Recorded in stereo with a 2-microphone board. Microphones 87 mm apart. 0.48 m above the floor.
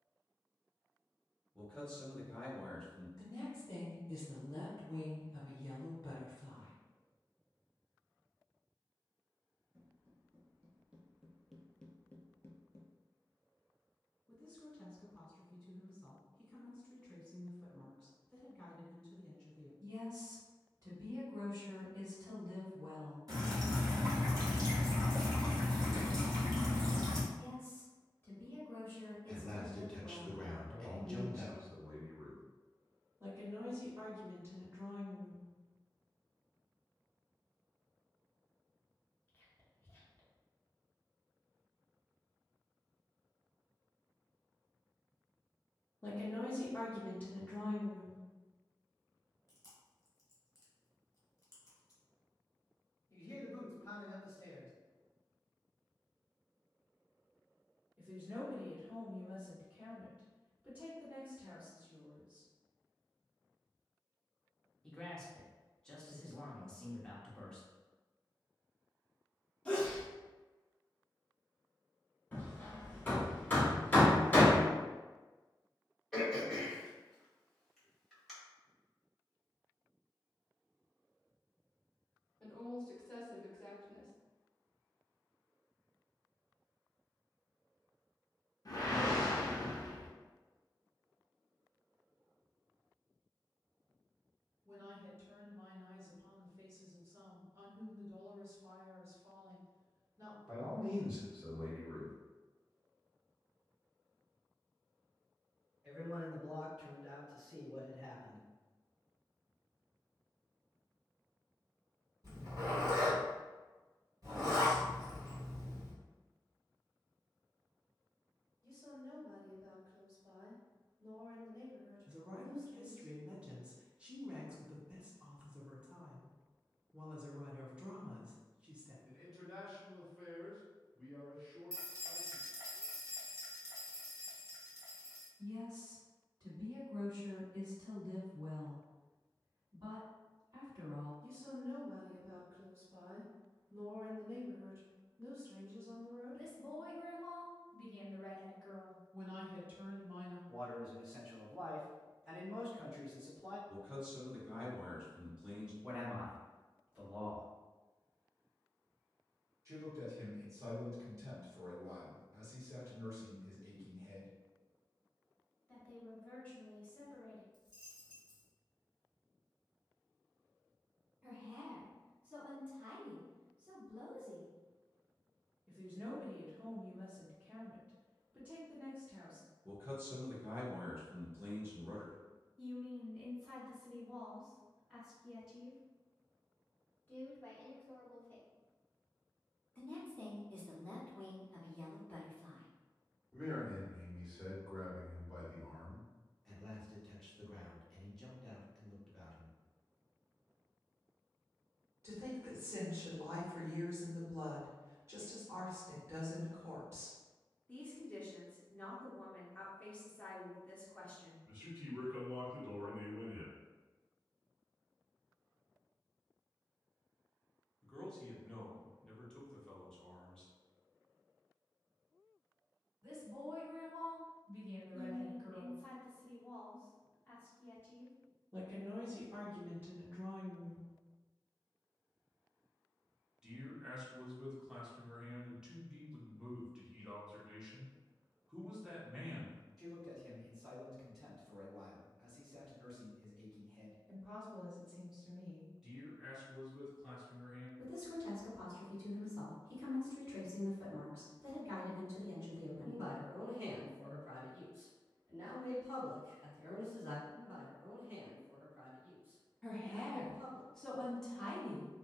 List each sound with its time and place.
1.6 s a man speaking: 10° left (ahead or behind), 1.1 m
3.2 s a woman speaking: 50° left (ahead or behind), 1.3 m
9.7 s footsteps: 25° right (ahead or behind), 1.4 m; by 12.9 s 40° left (ahead or behind), 0.6 m
14.3 s a woman speaking: 10° left (ahead or behind), 1.8 m
19.8 s a woman speaking: 45° right (ahead or behind), 1.8 m
23.3 s dripping: 50° right (ahead or behind), 0.9 m
27.3 s a woman speaking: 25° left (ahead or behind), 1.3 m
29.3 s a man speaking: 10° left (ahead or behind), 0.8 m
30.7 s a man speaking: 40° right (ahead or behind), 1.9 m
33.2 s a woman speaking: 35° right (ahead or behind), 1.8 m
39.3 s whispering: 30° left (ahead or behind), 0.8 m
46.0 s a woman speaking: 20° left (ahead or behind), 0.7 m
49.5 s chewing: 40° left (ahead or behind), 0.9 m
53.1 s a man speaking: 35° left (ahead or behind), 1.2 m
58.0 s a woman speaking: 20° right (ahead or behind), 1.5 m
64.8 s a man speaking: 10° left (ahead or behind), 0.8 m
69.7 s a sneeze: 10° left (ahead or behind), 1.1 m
72.3 s hammering: 20° left (ahead or behind), 1.4 m
76.1 s throat clearing: centre (ahead or behind), 1.5 m
82.4 s a woman speaking: 10° left (ahead or behind), 1.0 m
88.7 s a whoosh: 45° left (ahead or behind), 0.5 m
94.7 s a woman speaking: 35° right (ahead or behind), 1.3 m
100.5 s a man speaking: 10° right (ahead or behind), 1.2 m
105.8 s a man speaking: 15° right (ahead or behind), 1.3 m
112.2 s a zipper: 45° right (ahead or behind), 1.8 m
118.6 s a woman speaking: 40° right (ahead or behind), 1.9 m
122.1 s a woman speaking: 15° right (ahead or behind), 0.7 m
129.1 s a man speaking: 5° right (ahead or behind), 0.9 m
131.7 s keys jangling: 35° right (ahead or behind), 0.5 m
135.4 s a woman speaking: 50° right (ahead or behind), 1.8 m
141.2 s a woman speaking: 35° right (ahead or behind), 1.8 m
146.3 s a woman speaking: 5° left (ahead or behind), 0.8 m
149.1 s a woman speaking: 20° right (ahead or behind), 0.7 m
150.5 s a man speaking: centre (ahead or behind), 1.5 m
153.7 s a man speaking: 15° right (ahead or behind), 1.4 m
155.8 s a man speaking: 15° right (ahead or behind), 1.3 m
159.7 s a man speaking: 40° right (ahead or behind), 1.3 m
165.7 s a woman speaking: 20° left (ahead or behind), 1.1 m
167.5 s a dropped coin: 70° right (ahead or behind), 1.1 m
171.2 s a woman speaking: 20° right (ahead or behind), 1.4 m
175.7 s a woman speaking: 20° right (ahead or behind), 0.7 m
179.7 s a man speaking: 30° right (ahead or behind), 0.8 m
182.6 s a woman speaking: 15° right (ahead or behind), 1.2 m
187.1 s a woman speaking: 20° left (ahead or behind), 1.1 m
189.8 s a woman speaking: 20° left (ahead or behind), 1.0 m
193.3 s a man speaking: centre (ahead or behind), 1.6 m
196.4 s a man speaking: 5° left (ahead or behind), 0.8 m
202.0 s a woman speaking: 35° right (ahead or behind), 1.3 m
207.7 s a woman speaking: 15° left (ahead or behind), 0.8 m
211.5 s a man speaking: 20° right (ahead or behind), 1.7 m
217.8 s a man speaking: 10° left (ahead or behind), 0.7 m
223.0 s a woman speaking: 50° right (ahead or behind), 1.6 m
224.9 s a woman speaking: 20° left (ahead or behind), 0.8 m
228.5 s a woman speaking: 25° right (ahead or behind), 0.8 m
233.4 s a man speaking: 10° right (ahead or behind), 0.8 m
239.8 s a man speaking: centre (ahead or behind), 1.4 m
244.1 s a woman speaking: 5° right (ahead or behind), 1.1 m
245.8 s a man speaking: 5° right (ahead or behind), 0.8 m
247.8 s a woman speaking: 35° right (ahead or behind), 1.8 m
252.8 s a man speaking: 35° right (ahead or behind), 2.0 m
257.2 s a man speaking: 20° right (ahead or behind), 1.0 m
259.6 s a woman speaking: 5° left (ahead or behind), 0.7 m